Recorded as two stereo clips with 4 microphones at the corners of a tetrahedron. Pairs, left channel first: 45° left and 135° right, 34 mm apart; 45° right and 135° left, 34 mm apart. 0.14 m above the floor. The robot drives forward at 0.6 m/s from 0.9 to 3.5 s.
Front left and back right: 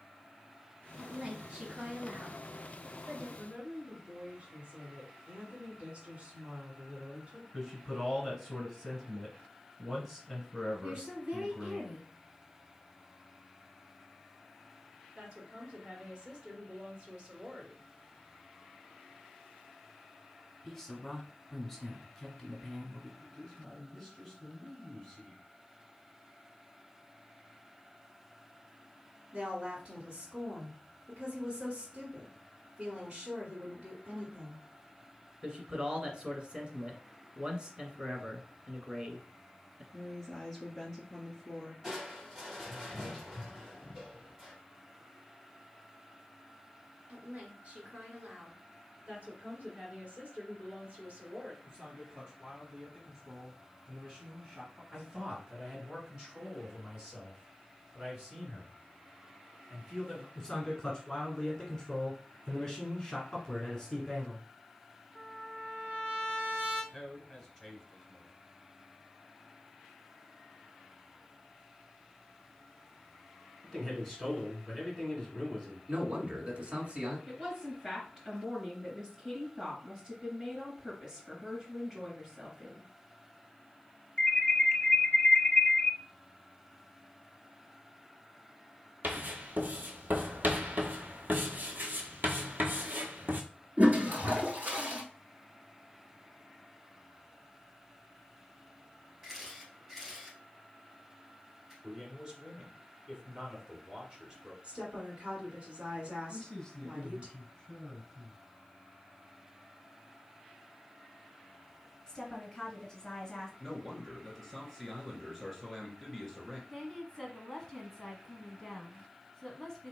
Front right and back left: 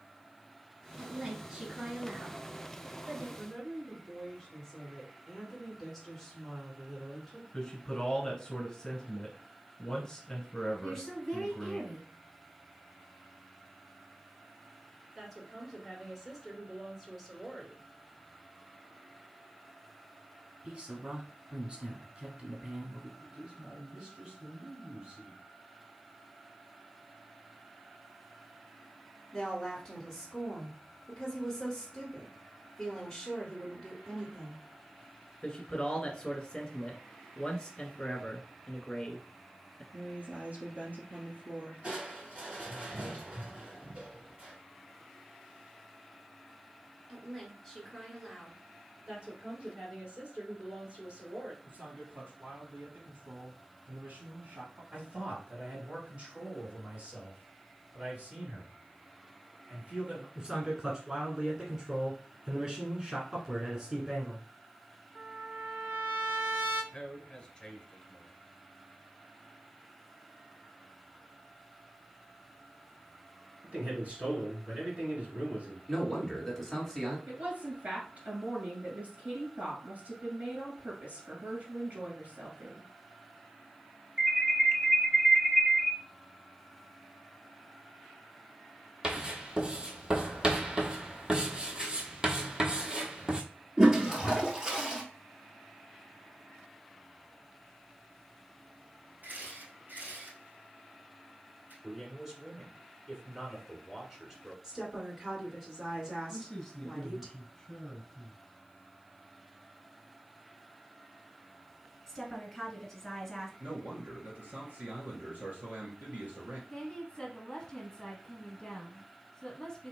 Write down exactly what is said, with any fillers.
नाही, शिकवायला enough. Remembering the boyish of it, Anthony Dexter smiled a little. So she put all that sort of sentiment once and forever. You're so very airy. That's what comes with having a sister who belongs to a sorority. It's the rock brings now kept in the pan. It is my mistress, the moon, you see. They all laughed him to scorn because he was so stupid, feeling sure he wouldn't do anything. So she put all that sort of sentiment once and forever in a grave. Mary's eyes were bent upon the floor. At length, she cried aloud. That's what comes with having a sister who belongs to a sorority. Cassandra clutched wildly at the control, and the Rishimon shot up. I thought that I had more control over myself, but I have seen her, and feel that... Cassandra clutched wildly at the control, and the machine shot upward at a steep angle. Who has changed his mind? Nothing had been stolen, but everything in his room was in. No wonder that the South Sea Island... It was, in fact, a morning that Miss Katie thought must have been made on purpose for her to enjoy herself in. Brienne was winning, if none of the watchers broke. Stepan Arkadyevitch's eyes asked, why do you t- Stepan Arkadyevitch's eyes asked, no wonder that the South Sea Islanders are so amphibious erect. Andy had said the left-hand side coming down, so it must be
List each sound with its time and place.
1.0 s a woman speaking: 170° right, 1.7 m; by 3.3 s 175° right, 2.5 m
3.4 s a woman speaking: 120° right, 1.2 m; by 7.4 s 125° right, 1.2 m
7.5 s a man speaking: 55° right, 1.4 m
10.8 s a woman speaking: 115° right, 1.7 m
15.2 s a woman speaking: 140° right, 1.4 m
20.6 s a man speaking: 130° left, 1.2 m
23.2 s a man speaking: 145° left, 1.5 m
29.3 s a woman speaking: 130° right, 1.3 m
35.4 s a man speaking: 90° right, 1.3 m
39.9 s a woman speaking: 140° left, 2.0 m
41.8 s crushing: 165° left, 1.9 m
47.1 s a woman speaking: 130° right, 1.5 m
49.1 s a woman speaking: straight behind, 2.5 m
51.6 s a man speaking: 160° left, 2.5 m
54.9 s a man speaking: 175° left, 2 m
60.4 s a man speaking: 105° left, 1.2 m
65.2 s a trumpet: straight behind, 2 m
66.9 s a man speaking: 60° right, 1.1 m
73.6 s a man speaking: 155° left, 1.7 m
75.9 s a man speaking: 125° right, 1.5 m
77.3 s a woman speaking: 160° left, 1.9 m
84.2 s an alarm: 100° left, 0.8 m
89.0 s writing: 160° right, 0.9 m
93.8 s a toilet flushing: 155° right, 1.0 m
99.2 s a camera shutter: 150° left, 1.5 m
101.8 s a man speaking: 155° right, 1.1 m
104.6 s a woman speaking: 145° right, 1.7 m
106.3 s a man speaking: 35° left, 1.1 m
112.1 s a woman speaking: 20° left, 1.1 m
113.6 s a man speaking: 145° left, 2.5 m
116.7 s a woman speaking: 10° right, 1.1 m